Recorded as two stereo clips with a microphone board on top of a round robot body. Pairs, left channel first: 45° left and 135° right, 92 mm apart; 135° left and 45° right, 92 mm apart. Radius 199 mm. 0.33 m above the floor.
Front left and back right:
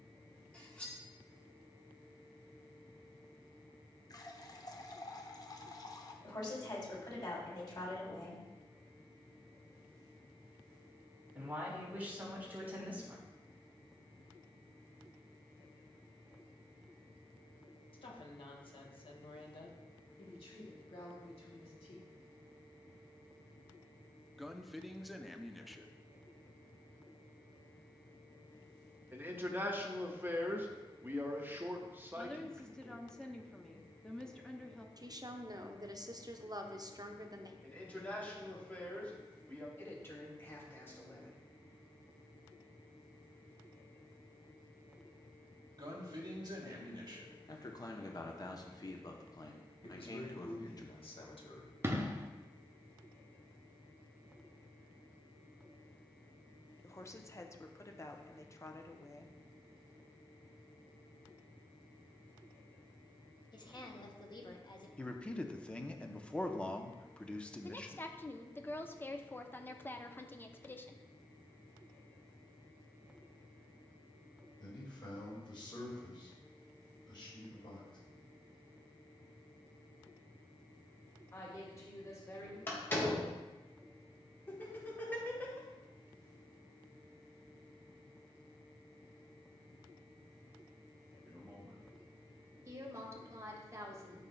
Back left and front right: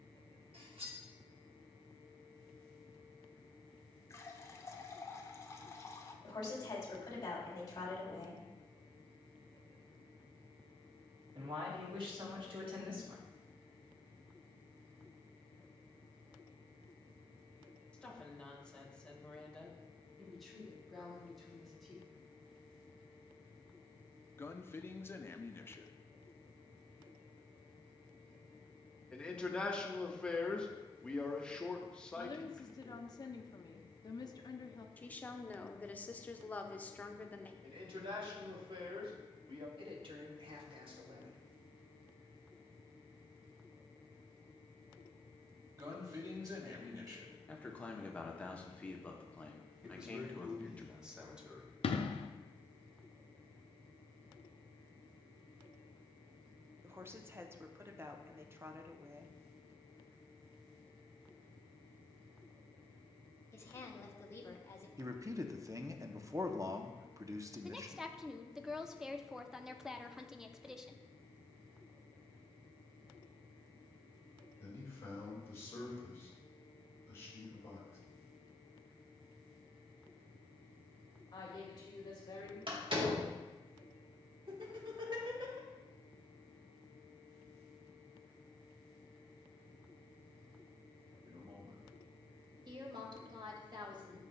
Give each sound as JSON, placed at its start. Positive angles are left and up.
{"t": 0.5, "sound": "cutlery clinking", "azimuth_deg": -35, "distance_m": 2.0}
{"t": 4.1, "sound": "a running tap", "azimuth_deg": 80, "distance_m": 1.2}
{"t": 6.2, "sound": "a woman speaking", "azimuth_deg": 85, "distance_m": 3.5}
{"t": 11.3, "sound": "a man speaking", "azimuth_deg": -65, "distance_m": 4.0}
{"t": 17.9, "sound": "a woman speaking", "azimuth_deg": 55, "distance_m": 1.9}
{"t": 20.2, "sound": "a woman speaking", "azimuth_deg": 45, "distance_m": 3.5}
{"t": 24.4, "sound": "a man speaking", "azimuth_deg": 135, "distance_m": 0.9}
{"t": 29.1, "sound": "a man speaking", "azimuth_deg": -160, "distance_m": 1.4}
{"t": 32.2, "sound": "a woman speaking", "azimuth_deg": 125, "distance_m": 1.0}
{"t": 35.0, "sound": "a woman speaking", "azimuth_deg": -155, "distance_m": 1.1}
{"t": 37.6, "sound": "a man speaking", "azimuth_deg": -30, "distance_m": 3.0}
{"t": 39.8, "sound": "a man speaking", "azimuth_deg": -20, "distance_m": 2.5}
{"t": 45.8, "sound": "a man speaking", "azimuth_deg": -95, "distance_m": 3.0}
{"t": 47.5, "sound": "a man speaking", "azimuth_deg": 65, "distance_m": 1.1}
{"t": 49.8, "sound": "a man speaking", "azimuth_deg": 35, "distance_m": 2.0}
{"t": 51.8, "sound": "an explosion", "azimuth_deg": 160, "distance_m": 0.6}
{"t": 56.8, "sound": "a woman speaking", "azimuth_deg": 5, "distance_m": 1.1}
{"t": 63.5, "sound": "a woman speaking", "azimuth_deg": 75, "distance_m": 1.6}
{"t": 65.0, "sound": "a man speaking", "azimuth_deg": -25, "distance_m": 1.0}
{"t": 67.6, "sound": "a woman speaking", "azimuth_deg": 35, "distance_m": 1.0}
{"t": 74.6, "sound": "a man speaking", "azimuth_deg": 75, "distance_m": 4.0}
{"t": 81.3, "sound": "a woman speaking", "azimuth_deg": 100, "distance_m": 2.0}
{"t": 82.7, "sound": "a door slam", "azimuth_deg": -20, "distance_m": 2.0}
{"t": 84.5, "sound": "laughter", "azimuth_deg": -20, "distance_m": 3.0}
{"t": 91.2, "sound": "a man speaking", "azimuth_deg": -40, "distance_m": 3.0}
{"t": 92.7, "sound": "a woman speaking", "azimuth_deg": -80, "distance_m": 2.0}